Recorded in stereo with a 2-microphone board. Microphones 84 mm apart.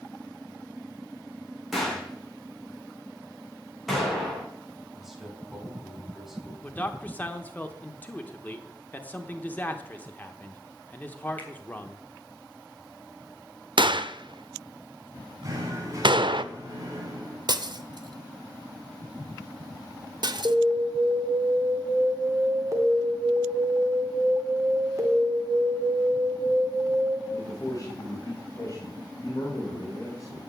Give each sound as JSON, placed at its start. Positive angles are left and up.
{"t": 1.7, "sound": "a gunshot", "side_deg": 0, "distance_m": 6.0}
{"t": 5.0, "sound": "a man speaking", "side_deg": -5, "distance_m": 3.0}
{"t": 6.6, "sound": "a man speaking", "side_deg": 20, "distance_m": 1.0}
{"t": 11.4, "sound": "a finger snap", "side_deg": 20, "distance_m": 3.0}
{"t": 13.8, "sound": "a gunshot", "side_deg": -65, "distance_m": 0.6}
{"t": 15.4, "sound": "knocking", "side_deg": -40, "distance_m": 4.0}
{"t": 17.5, "sound": "breaking glass", "side_deg": -55, "distance_m": 0.8}
{"t": 20.4, "sound": "an alarm", "side_deg": -35, "distance_m": 2.0}
{"t": 27.3, "sound": "a man speaking", "side_deg": 35, "distance_m": 2.5}